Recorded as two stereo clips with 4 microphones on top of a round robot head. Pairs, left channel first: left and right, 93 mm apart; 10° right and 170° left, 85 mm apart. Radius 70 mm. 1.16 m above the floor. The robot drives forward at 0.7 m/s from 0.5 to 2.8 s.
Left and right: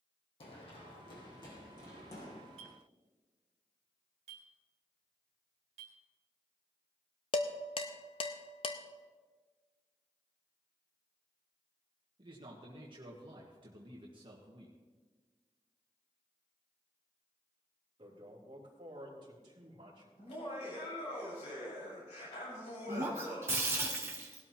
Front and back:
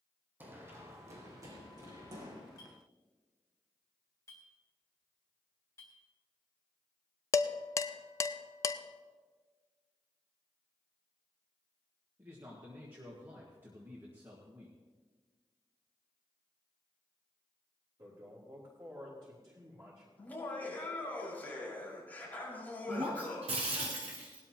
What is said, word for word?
It is not the nature of life to believe itself weak. So don't look forward to too much. Why, hello there, and welcome.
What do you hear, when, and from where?
0.4 s running footsteps: 105° left, 3 m; by 2.4 s 140° left, 5 m
2.6 s a clink: 75° right, 2.0 m; by 6.0 s 80° right, 1.9 m
7.3 s dishes clattering: 40° left, 0.5 m
12.2 s a man speaking: 120° right, 1.6 m
18.0 s a man speaking: 130° right, 3.5 m
20.2 s laughter: 60° left, 6 m
22.9 s breaking glass: 155° right, 2 m